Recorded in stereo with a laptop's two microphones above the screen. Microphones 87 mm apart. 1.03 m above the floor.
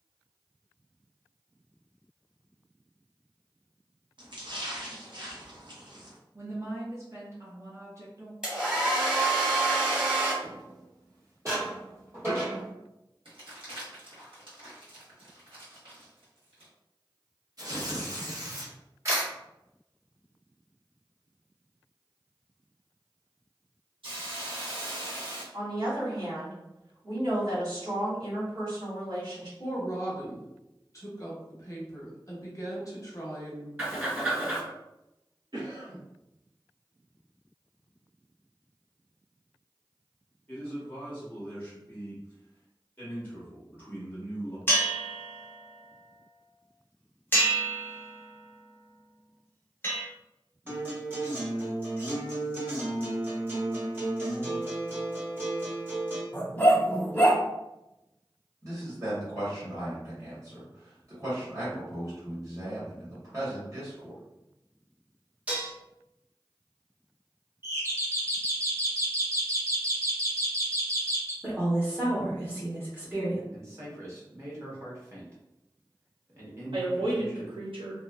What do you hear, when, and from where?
4.2 s a splash: 65° right (ahead or behind), 0.8 m
6.3 s a woman speaking: 35° right (ahead or behind), 0.6 m
8.4 s a hair dryer: 10° right (ahead or behind), 1.1 m
10.4 s footsteps: 55° right (ahead or behind), 1.9 m; by 12.7 s 15° right (ahead or behind), 1.6 m
13.2 s crumpling: 75° right (ahead or behind), 1.4 m
17.6 s tearing paper: 50° right (ahead or behind), 1.1 m
19.1 s a camera shutter: 35° right (ahead or behind), 1.4 m
24.0 s a hiss: 80° right, 1.1 m
25.5 s a woman speaking: 50° right (ahead or behind), 1.8 m
29.6 s a woman speaking: 40° left (ahead or behind), 0.8 m
33.8 s breathing: 25° right (ahead or behind), 1.8 m
35.5 s a cough: 55° right (ahead or behind), 0.7 m
40.5 s a man speaking: 20° left (ahead or behind), 0.8 m
44.7 s a bell: 25° left (ahead or behind), 0.6 m
50.7 s a guitar: 25° right (ahead or behind), 1.3 m
56.3 s a dog barking: 20° left (ahead or behind), 0.9 m
58.6 s a man speaking: 35° right (ahead or behind), 1.0 m
65.5 s dishes clattering: 15° right (ahead or behind), 1.0 m
67.6 s a doorbell: 30° right (ahead or behind), 0.7 m
71.4 s a woman speaking: 25° right (ahead or behind), 1.1 m
73.5 s a man speaking: 35° right (ahead or behind), 1.2 m
76.7 s a woman speaking: 80° right, 1.2 m